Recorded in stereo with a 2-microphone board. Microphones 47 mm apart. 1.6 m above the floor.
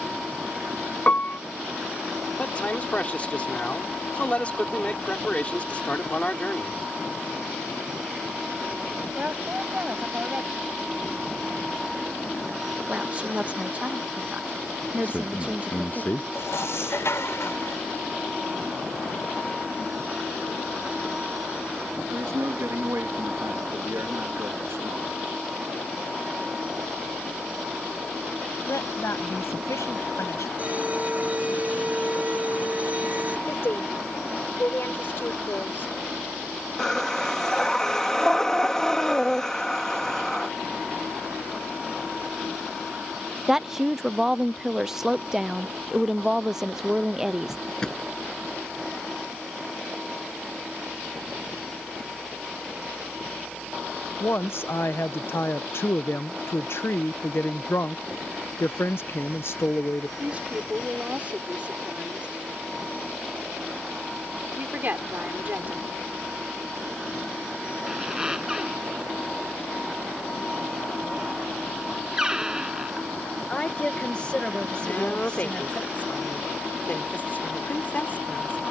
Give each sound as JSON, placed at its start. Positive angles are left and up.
{"t": 1.1, "sound": "a piano", "side_deg": 35}
{"t": 2.4, "sound": "a man speaking", "side_deg": 30}
{"t": 9.1, "sound": "a woman speaking", "side_deg": -20}
{"t": 12.9, "sound": "a woman speaking", "side_deg": -30}
{"t": 15.0, "sound": "a man speaking", "side_deg": 40}
{"t": 16.3, "sound": "dishes clattering", "side_deg": 70}
{"t": 22.1, "sound": "a man speaking", "side_deg": -80}
{"t": 28.6, "sound": "a woman speaking", "side_deg": 90}
{"t": 30.6, "sound": "an alarm", "side_deg": -30}
{"t": 33.5, "sound": "a woman speaking", "side_deg": 50}
{"t": 36.8, "sound": "breathing", "side_deg": 15}
{"t": 43.5, "sound": "a woman speaking", "side_deg": -10}
{"t": 47.5, "sound": "a drawer", "side_deg": 15}
{"t": 54.2, "sound": "a woman speaking", "side_deg": 65}
{"t": 60.2, "sound": "a woman speaking", "side_deg": -30}
{"t": 64.6, "sound": "a woman speaking", "side_deg": -40}
{"t": 67.9, "sound": "a squeak", "side_deg": -20}
{"t": 73.5, "sound": "a woman speaking", "side_deg": 25}
{"t": 74.8, "sound": "a woman speaking", "side_deg": 40}